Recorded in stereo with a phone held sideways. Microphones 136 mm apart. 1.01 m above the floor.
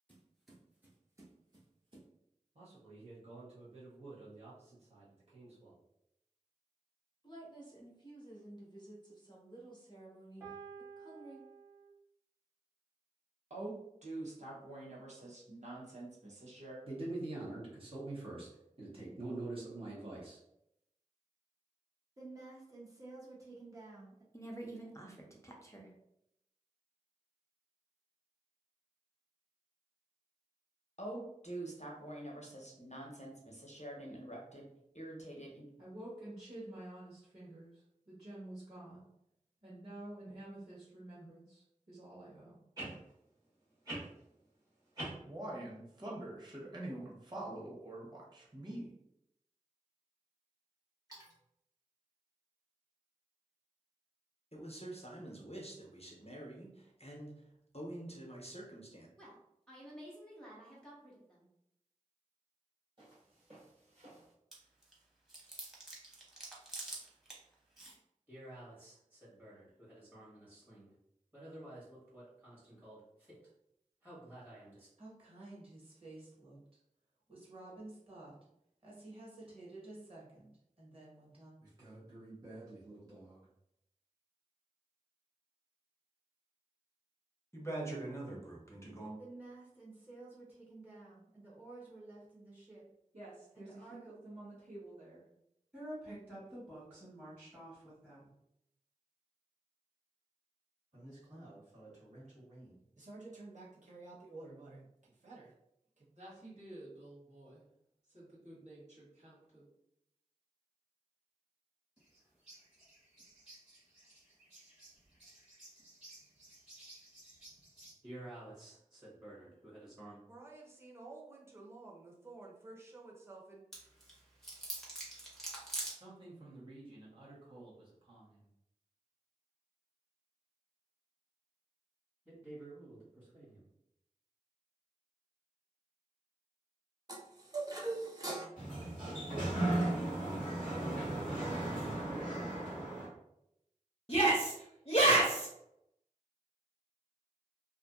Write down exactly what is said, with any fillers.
Possibly he had gone to a bit of wood on the opposite side of the King's Well. Politeness infuses into visits of some little ceremony of coloring. Oh, do stop worrying over such nonsense, Missus Sheriff. They did me the honor to consult me first and to take no notice of my advice. The mast and sails were taken down. You never even offered to touch her. Oh, do stop worrying over such nonsense, Missus Sheridan interrupted, irritated. I woke and chid my honest fingers. The gem was gone, and now an amethyst remembrance is all I owe. Why in thunder should anyone follow or watch me? It was Sir Simon's wish that we should marry, and owing to my circumstance. Well, I am amazingly glad I have got rid of them. Dear Alice, said Bernard, who had his arm in a sling, but otherwise looked what Conniston called fit. How glad I am to see. How kind his face looked, was Robin's thought, as he hesitated a second, and then went on. We've got it very badly, little dog. He badgered another group into going. The mast and sails were taken down, and the oars were left in the ship. Yes, there's a heap of them on the table there. Vera picked up the books and marched off with them. From this cloud fell a torrential rain. The sergeant turned back to carry out the order, muttering, Confederate. That he did, old boy, said the good-natured captain. Dear Alice, said Bernard, who had his arm. For I have seen all winter long the thorn first show itself in... Something from the region of utter cold was upon him. It gave her rule to persuade him. Yes! Yes!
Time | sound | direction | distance
0.1 | footsteps | 10° left (ahead or behind) | 1.0 m
2.5 | a man speaking | 50° right (ahead or behind) | 0.9 m
7.2 | a woman speaking | 30° left (ahead or behind) | 0.8 m
10.4 | a piano | 20° right (ahead or behind) | 1.1 m
13.5 | a woman speaking | 60° right (ahead or behind) | 1.0 m
16.9 | a man speaking | 40° right (ahead or behind) | 1.1 m
22.2 | a woman speaking | 25° right (ahead or behind) | 0.8 m
24.3 | a woman speaking | 20° left (ahead or behind) | 0.6 m
31.0 | a woman speaking | 55° left (ahead or behind) | 0.7 m
35.8 | a woman speaking | 45° right (ahead or behind) | 0.9 m
42.8 | a whoosh | 30° right (ahead or behind) | 1.7 m
45.2 | a man speaking | 30° right (ahead or behind) | 0.8 m
51.1 | a splash | 25° right (ahead or behind) | 1.4 m
54.5 | a man speaking | 50° left (ahead or behind) | 0.6 m
59.2 | a woman speaking | 5° left (ahead or behind) | 0.8 m
63.0 | footsteps | 35° right (ahead or behind) | 1.9 m
64.5 | chewing | centre (ahead or behind) | 0.7 m
68.3 | a man speaking | 15° right (ahead or behind) | 1.5 m
75.0 | a woman speaking | 45° right (ahead or behind) | 1.2 m
81.6 | a man speaking | 30° right (ahead or behind) | 0.9 m
87.5 | a man speaking | 20° left (ahead or behind) | 0.7 m
89.2 | a woman speaking | 10° right (ahead or behind) | 0.6 m
93.1 | a woman speaking | 55° right (ahead or behind) | 1.1 m
95.7 | a woman speaking | 10° right (ahead or behind) | 1.4 m
100.9 | a man speaking | 60° right (ahead or behind) | 1.9 m
103.0 | a man speaking | 60° right (ahead or behind) | 0.8 m
106.2 | a woman speaking | 55° right (ahead or behind) | 1.8 m
112.0 | a bird | 5° right (ahead or behind) | 1.4 m
118.0 | a man speaking | 35° right (ahead or behind) | 0.9 m
120.3 | a woman speaking | 20° right (ahead or behind) | 0.6 m
123.7 | chewing | 5° left (ahead or behind) | 0.8 m
126.0 | a man speaking | 40° right (ahead or behind) | 1.1 m
132.2 | a man speaking | 15° right (ahead or behind) | 1.8 m
137.1 | a chime | 25° right (ahead or behind) | 0.6 m
138.6 | a sliding door | 85° right | 1.6 m
144.1 | a shout | 35° left (ahead or behind) | 0.6 m